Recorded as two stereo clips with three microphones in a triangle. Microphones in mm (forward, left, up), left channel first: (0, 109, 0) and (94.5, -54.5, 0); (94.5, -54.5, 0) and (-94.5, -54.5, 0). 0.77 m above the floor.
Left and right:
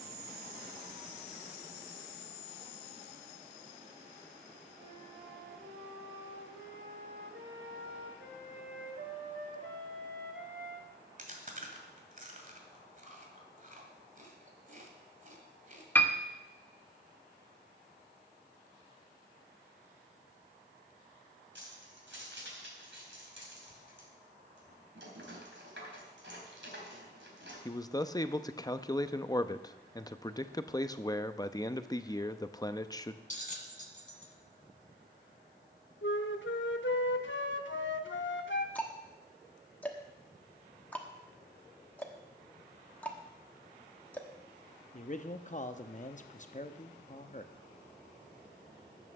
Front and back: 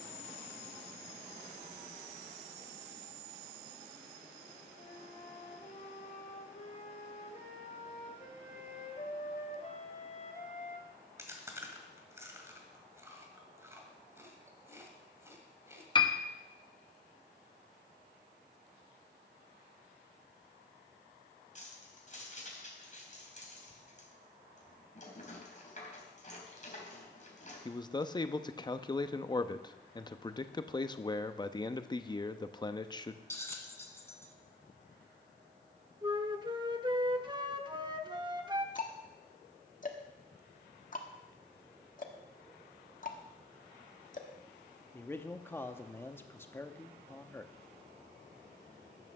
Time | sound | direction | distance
4.8 | a flute | 50° right | 2.0 m
11.2 | chewing | 105° right | 1.9 m
15.9 | a piano | 45° left | 1.0 m
21.6 | keys jangling | 50° right | 3 m
27.6 | a man speaking | 55° left | 0.6 m
33.3 | a bell | 75° left | 1.5 m
36.0 | a flute | 115° left | 0.8 m
38.8 | ticking | 40° left | 1.3 m
44.9 | a man speaking | 75° left | 0.8 m